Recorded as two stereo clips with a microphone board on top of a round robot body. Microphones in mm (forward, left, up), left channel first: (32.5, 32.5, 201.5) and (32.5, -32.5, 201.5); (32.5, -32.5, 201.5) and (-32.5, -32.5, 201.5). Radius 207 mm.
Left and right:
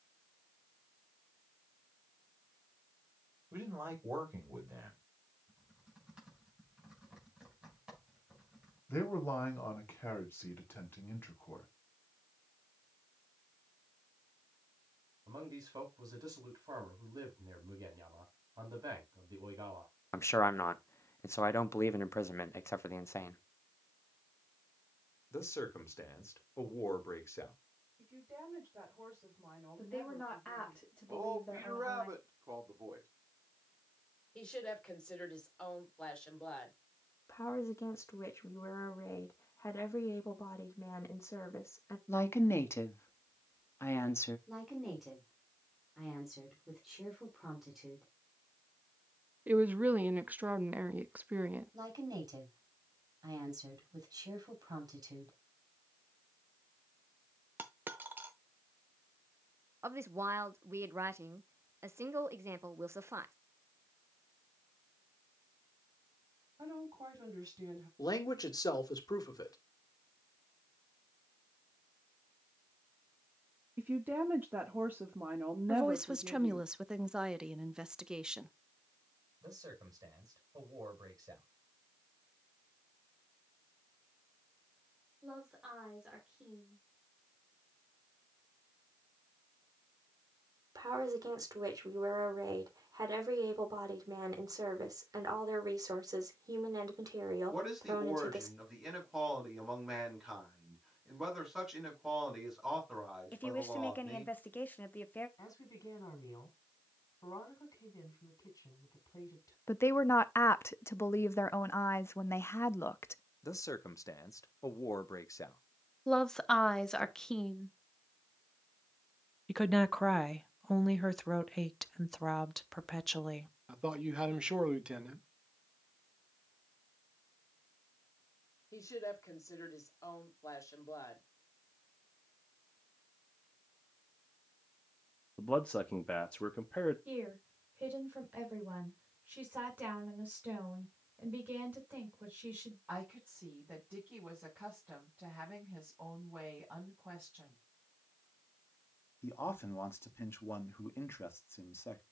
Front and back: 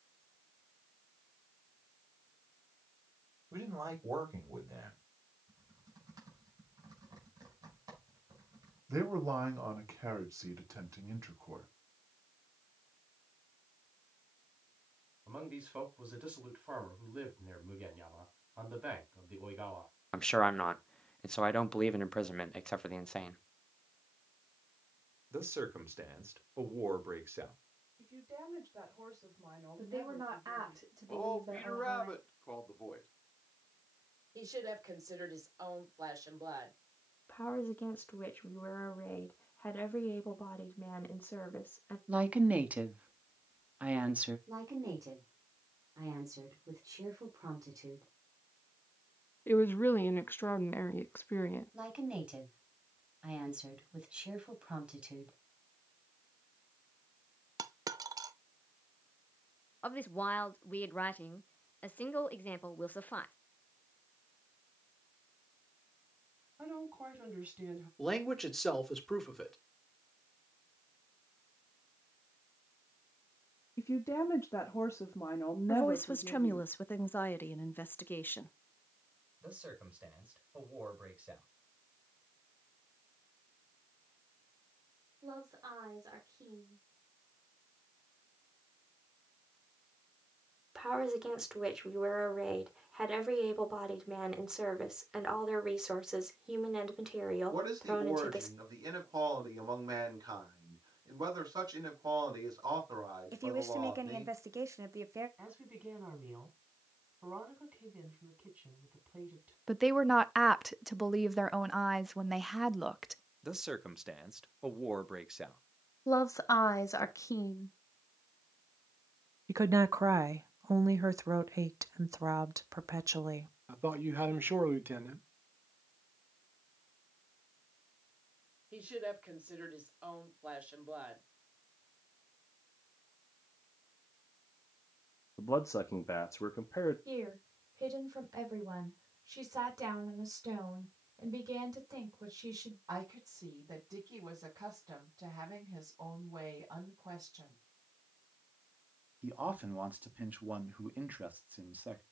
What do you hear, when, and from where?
3.5 s a man speaking: 150° right, 4 m
5.5 s typing on a keyboard: 170° right, 5.5 m
8.9 s a man speaking: 145° left, 3.5 m
15.3 s a man speaking: 110° right, 5.5 m
20.1 s a man speaking: 75° left, 1.1 m
25.3 s a man speaking: 135° left, 2.0 m
28.0 s a woman speaking: 145° right, 5.5 m
29.8 s a woman speaking: 170° left, 4.5 m
31.1 s a man speaking: 75° right, 2 m
34.4 s a woman speaking: 165° left, 3 m
37.3 s a woman speaking: 55° left, 1.5 m
42.1 s a woman speaking: 120° left, 1.6 m
44.5 s a woman speaking: straight behind, 3 m
49.5 s a woman speaking: 40° right, 1.0 m
51.7 s a woman speaking: 110° right, 5 m
57.6 s a dropped coin: 155° right, 0.6 m
59.8 s a woman speaking: 60° right, 1.1 m
66.6 s a woman speaking: 115° right, 6 m
68.0 s a man speaking: 85° left, 2 m
73.8 s a woman speaking: 35° right, 1.6 m
75.7 s a woman speaking: 20° right, 1.1 m
79.4 s a man speaking: 115° right, 5.5 m
85.2 s a woman speaking: 170° right, 3 m
90.8 s a woman speaking: 100° right, 3 m
97.5 s a man speaking: 175° right, 5.5 m
103.3 s a woman speaking: 150° left, 1.3 m
105.4 s a woman speaking: 115° left, 4.5 m
109.7 s a woman speaking: 95° left, 0.9 m
113.4 s a man speaking: 100° left, 1.2 m
116.1 s a woman speaking: 10° left, 1.2 m
119.5 s a woman speaking: 175° left, 0.9 m
123.7 s a man speaking: 160° right, 1.3 m
128.7 s a woman speaking: 115° left, 2 m
135.4 s a man speaking: 20° left, 1.0 m
137.1 s a woman speaking: 155° right, 5.5 m
142.9 s a woman speaking: 160° right, 5 m
149.2 s a man speaking: 125° left, 1.7 m